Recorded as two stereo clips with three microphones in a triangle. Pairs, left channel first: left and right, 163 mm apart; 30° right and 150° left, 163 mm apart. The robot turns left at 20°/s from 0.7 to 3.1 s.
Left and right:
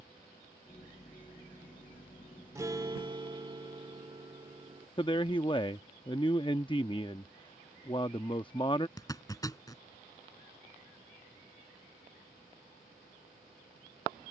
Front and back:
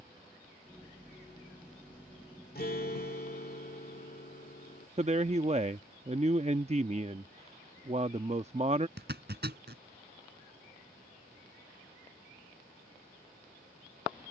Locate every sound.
2.5 s a guitar: 20° right; by 4.9 s 30° right
5.0 s a man speaking: 135° left
9.0 s a zipper: 160° left